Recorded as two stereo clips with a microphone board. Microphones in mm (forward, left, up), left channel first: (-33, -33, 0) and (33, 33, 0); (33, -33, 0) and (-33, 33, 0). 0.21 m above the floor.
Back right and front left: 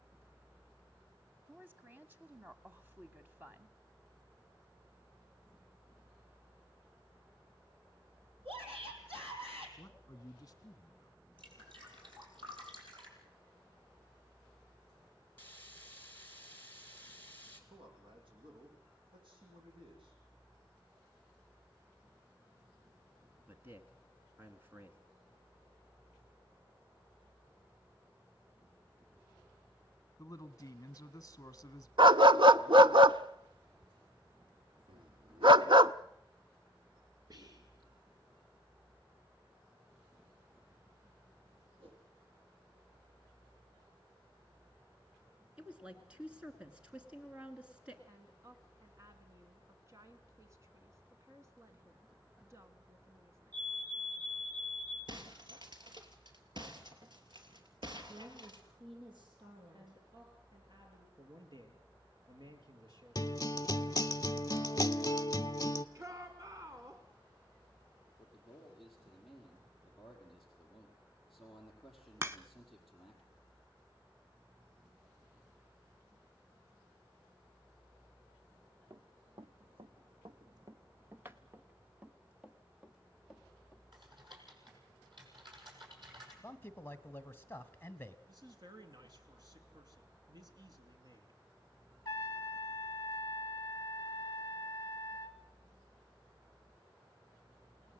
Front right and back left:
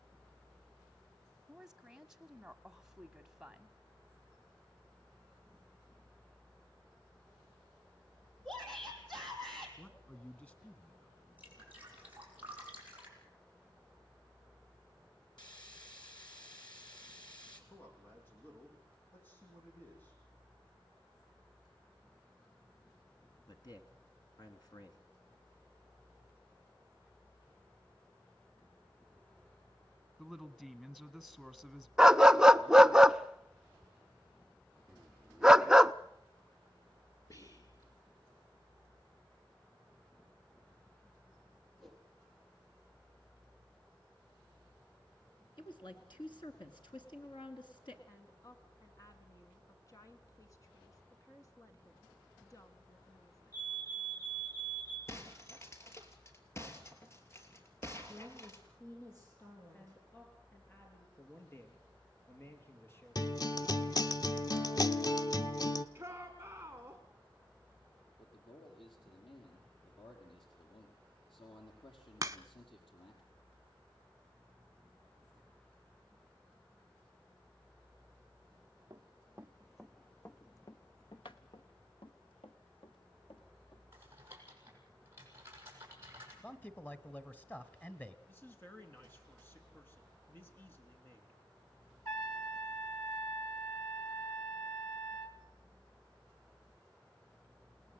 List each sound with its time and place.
1.5 s a woman speaking: 65° left, 1.1 m
8.4 s a shout: 40° left, 6.5 m
9.8 s a man speaking: 100° right, 2 m
11.4 s dripping: 65° left, 6 m
15.4 s frying: 70° right, 3.5 m
17.7 s a man speaking: 25° left, 7.5 m
23.5 s a man speaking: 15° right, 1.7 m
30.2 s a woman speaking: 120° right, 1.2 m
32.0 s a dog barking: 55° left, 0.5 m
37.3 s whispering: straight ahead, 4.5 m
41.8 s a whoosh: 40° left, 4 m
45.6 s a woman speaking: 30° right, 2 m
48.1 s a woman speaking: 5° right, 2 m
53.5 s a fire alarm: 90° left, 6 m
55.1 s breaking glass: 15° left, 3 m
58.1 s a woman speaking: 20° left, 6 m
59.7 s a woman speaking: 25° left, 4.5 m
61.2 s a man speaking: 20° left, 5 m
63.1 s a guitar: 85° right, 0.8 m
66.0 s a shout: 80° left, 1.9 m
68.2 s a man speaking: 40° right, 5 m
72.2 s a crack: 95° left, 0.9 m
78.9 s running footsteps: 85° left, 1.1 m; by 83.8 s 40° right, 3 m
83.9 s typing on a keyboard: 75° left, 6.5 m
86.4 s a man speaking: 95° right, 1.3 m
88.3 s a man speaking: 20° left, 3 m
92.0 s a trumpet: 90° right, 1.6 m